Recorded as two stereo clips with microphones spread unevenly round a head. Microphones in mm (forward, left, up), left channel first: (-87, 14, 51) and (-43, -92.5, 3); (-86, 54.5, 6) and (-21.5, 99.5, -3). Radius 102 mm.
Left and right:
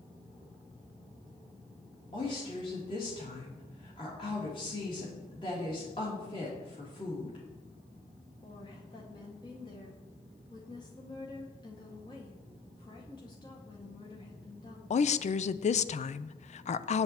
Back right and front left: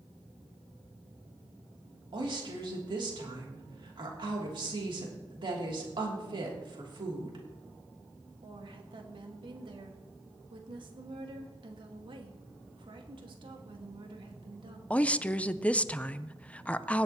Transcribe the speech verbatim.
Oysters at this time are out of season, that is, unfit for food. Or had that man been there, witnessed the murder, and gone away, frightened to stop when the murder had been done? Oysters at this time are out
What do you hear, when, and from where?
2.1 s a woman speaking: 45° left, 3 m
8.4 s a woman speaking: 40° left, 1.6 m
14.9 s a woman speaking: 140° left, 0.6 m